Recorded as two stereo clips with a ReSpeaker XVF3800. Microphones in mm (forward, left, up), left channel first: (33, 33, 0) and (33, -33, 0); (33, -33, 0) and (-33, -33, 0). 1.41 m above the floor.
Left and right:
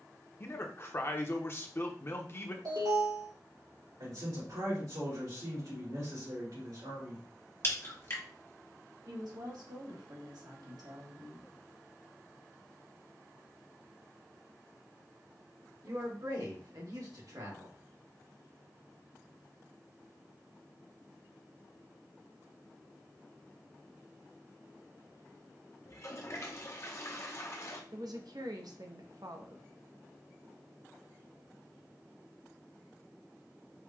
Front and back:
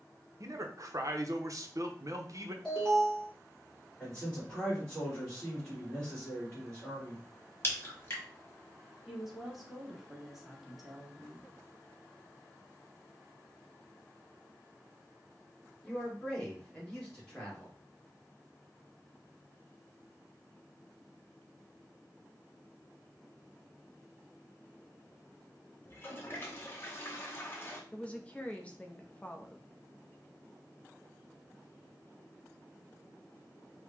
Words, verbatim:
He never cries over spilt milk even. And since a private soldier seems to be necessary to this army... He was well scolded for this, I can tell you. You are brave and used to travel. It was a curious thing that followed.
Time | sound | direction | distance
0.4 | a man speaking | 140° left | 0.7 m
2.6 | an alarm | 80° right | 2.5 m
4.0 | a man speaking | 80° right | 2.5 m
7.6 | a crack | 50° left | 1.3 m
9.1 | a woman speaking | 95° right | 1.1 m
15.8 | a man speaking | 80° right | 2.0 m
25.9 | a toilet flushing | 50° left | 0.7 m
27.9 | a woman speaking | 75° right | 0.7 m